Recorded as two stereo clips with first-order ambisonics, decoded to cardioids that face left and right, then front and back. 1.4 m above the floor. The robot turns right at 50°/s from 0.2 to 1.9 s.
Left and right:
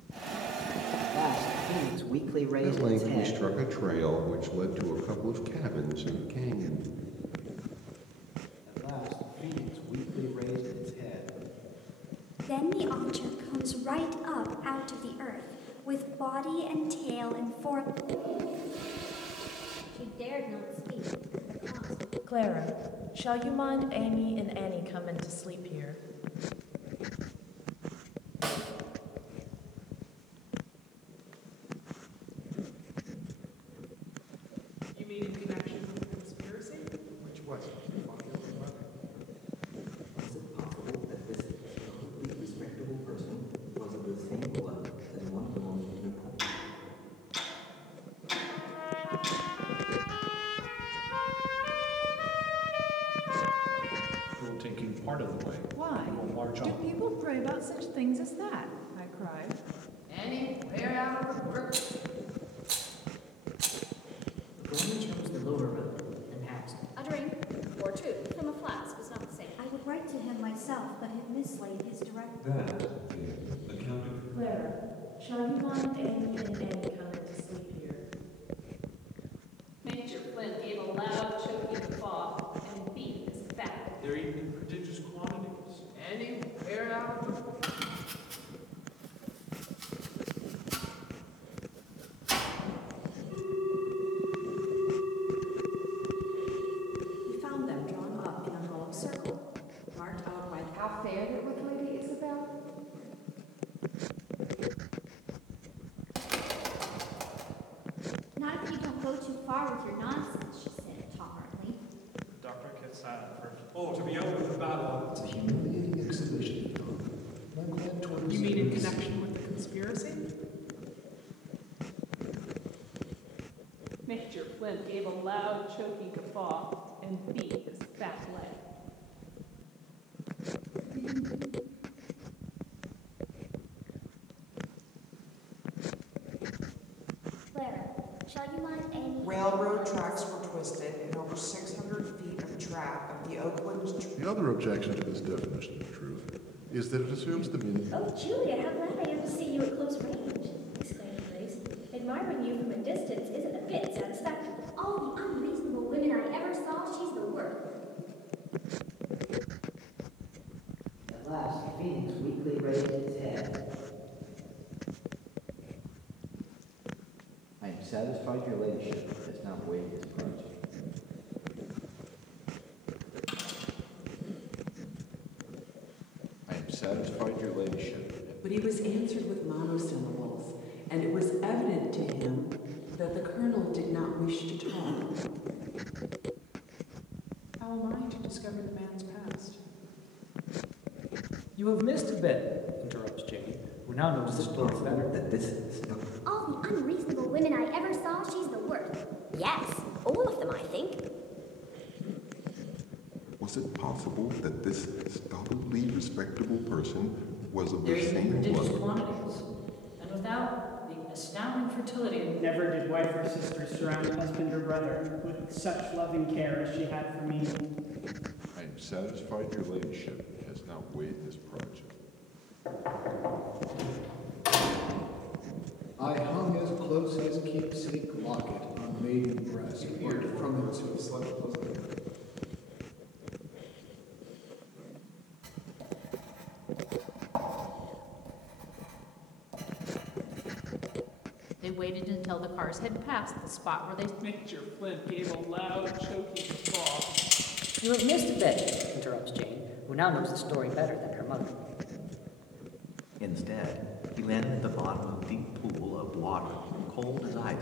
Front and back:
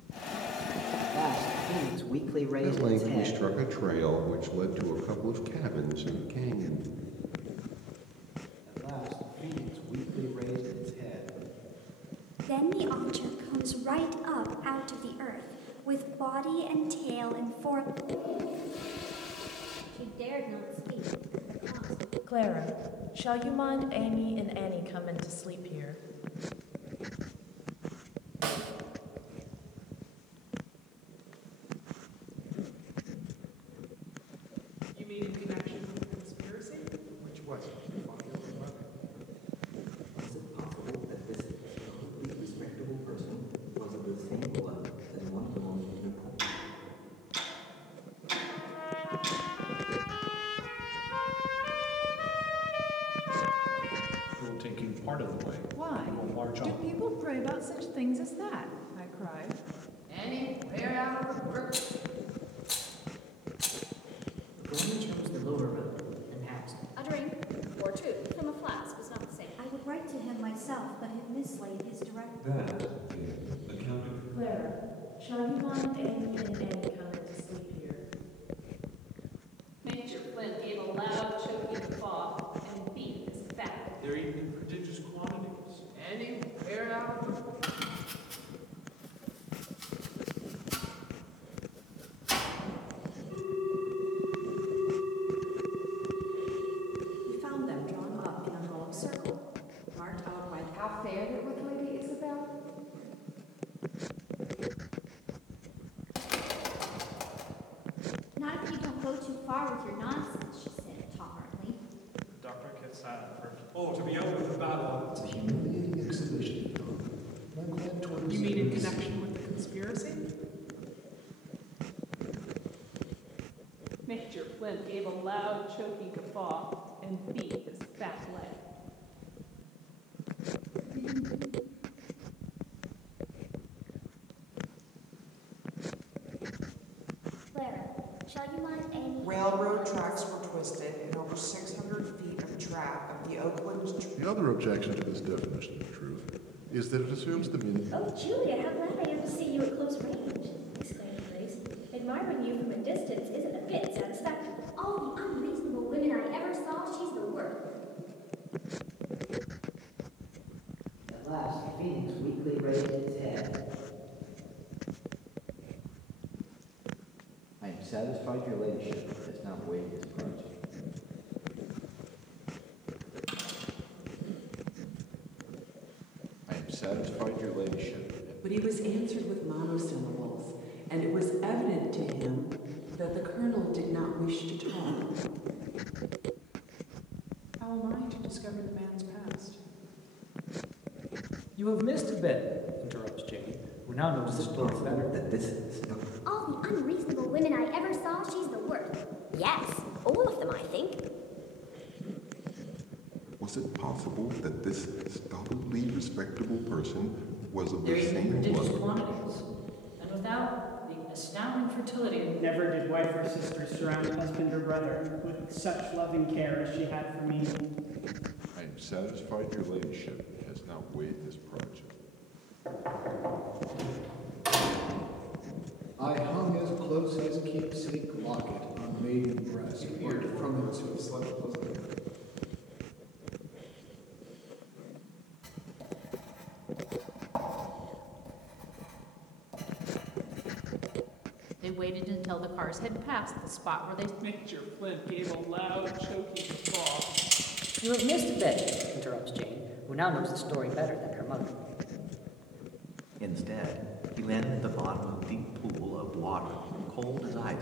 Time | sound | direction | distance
1.0 | a man speaking | 145° right | 1.0 m
2.6 | a man speaking | 150° right | 0.7 m
8.7 | a man speaking | 125° left | 2 m
12.5 | a woman speaking | 165° left | 0.8 m
17.9 | a toilet flushing | 60° right | 0.9 m
19.9 | a woman speaking | straight behind | 0.8 m
22.3 | a woman speaking | 35° left | 0.7 m
28.4 | a snare drum | 155° right | 0.7 m
34.9 | a woman speaking | 175° left | 3 m
37.1 | a man speaking | 140° right | 1.2 m
40.2 | a man speaking | 170° right | 3.5 m
46.4 | ticking | 175° right | 2.5 m
48.5 | a trumpet | 60° left | 0.8 m
54.4 | a man speaking | 40° right | 1.1 m
55.8 | a woman speaking | 105° right | 0.7 m
60.1 | a woman speaking | 130° left | 1.5 m
61.7 | a rattle | 80° right | 1.1 m
64.6 | a man speaking | 150° left | 1.9 m
67.0 | a woman speaking | 20° left | 0.6 m
69.6 | a woman speaking | 115° left | 0.8 m
72.4 | a man speaking | 145° left | 2.5 m
74.3 | a woman speaking | 60° right | 2.5 m
79.8 | a woman speaking | 155° left | 3 m
84.0 | a man speaking | 175° right | 2.5 m
85.9 | a woman speaking | 160° left | 1.9 m
87.6 | chopping | 115° right | 1.0 m
93.3 | a ringtone | 115° right | 3.5 m
97.3 | a woman speaking | 140° left | 2 m
100.7 | a woman speaking | 80° right | 1.0 m
106.2 | a bird | 40° right | 0.9 m
108.4 | a woman speaking | 75° right | 0.6 m
112.3 | a man speaking | 110° right | 1.4 m
113.7 | a man speaking | 155° right | 3 m
115.1 | a man speaking | 105° left | 1.9 m
118.3 | a woman speaking | 95° left | 1.4 m
124.1 | a woman speaking | 120° right | 0.5 m
130.8 | a giggle | 125° right | 3.5 m
137.5 | a woman speaking | 130° right | 1.5 m
139.2 | a woman speaking | 175° left | 1.4 m
144.2 | a man speaking | 155° right | 0.6 m
147.9 | a woman speaking | 155° right | 3 m
154.6 | a woman speaking | 80° right | 3 m
161.1 | a man speaking | 135° right | 3 m
167.6 | a man speaking | 115° right | 0.8 m
173.3 | a dropped coin | 155° left | 3 m
176.5 | a man speaking | 120° left | 0.9 m
178.4 | a woman speaking | 140° left | 1.4 m
184.6 | a cough | 175° right | 2.0 m
187.6 | a woman speaking | 125° left | 1.7 m
191.6 | a man speaking | 60° left | 0.8 m
194.2 | a man speaking | 115° left | 1.0 m
196.1 | a woman speaking | 55° right | 0.7 m
199.3 | a woman speaking | 5° right | 0.6 m
203.4 | a man speaking | 110° left | 0.7 m
207.8 | a man speaking | straight behind | 2.5 m
212.4 | a man speaking | 155° right | 0.9 m
218.6 | a man speaking | 160° right | 0.6 m
222.7 | knocking | 120° left | 1.6 m
226.0 | a man speaking | 150° left | 1.4 m
229.8 | a man speaking | 80° right | 3.5 m
235.4 | writing | 100° right | 1.4 m
241.6 | a woman speaking | 135° left | 0.6 m
244.2 | a woman speaking | 170° left | 0.8 m
246.4 | typing on a keyboard | 135° left | 1.8 m
247.8 | a man speaking | 90° left | 0.8 m
253.2 | a man speaking | 125° left | 0.9 m